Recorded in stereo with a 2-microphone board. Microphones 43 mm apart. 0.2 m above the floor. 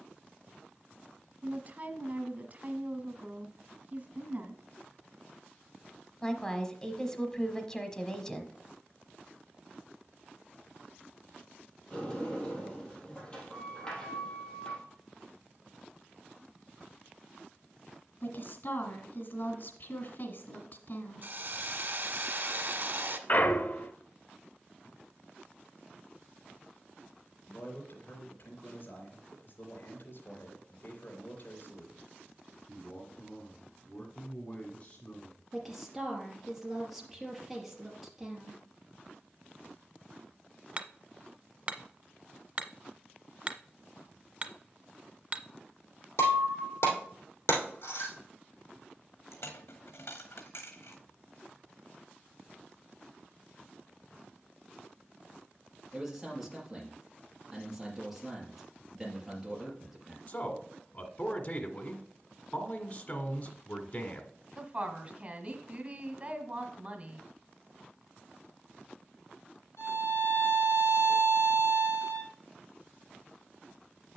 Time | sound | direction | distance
1.4 | a woman speaking | 40° right (ahead or behind) | 1.4 m
6.2 | a woman speaking | 15° left (ahead or behind) | 1.0 m
11.9 | a sliding door | 25° left (ahead or behind) | 3.5 m
18.2 | a woman speaking | 50° left (ahead or behind) | 1.9 m
21.2 | a hiss | 50° right (ahead or behind) | 0.9 m
23.3 | a clunk | 50° left (ahead or behind) | 0.6 m
27.5 | a man speaking | 60° left (ahead or behind) | 3.5 m
32.7 | a man speaking | 30° left (ahead or behind) | 1.6 m
35.5 | a woman speaking | centre (ahead or behind) | 3.5 m
40.8 | hammering | 30° right (ahead or behind) | 0.6 m
46.2 | breaking glass | 75° left (ahead or behind) | 3 m
49.3 | a dropped coin | 70° left (ahead or behind) | 1.1 m
55.9 | a man speaking | 5° right (ahead or behind) | 3.5 m
60.3 | a man speaking | 40° left (ahead or behind) | 1.3 m
64.5 | a woman speaking | 30° right (ahead or behind) | 1.6 m
69.8 | a violin | 80° left | 3.5 m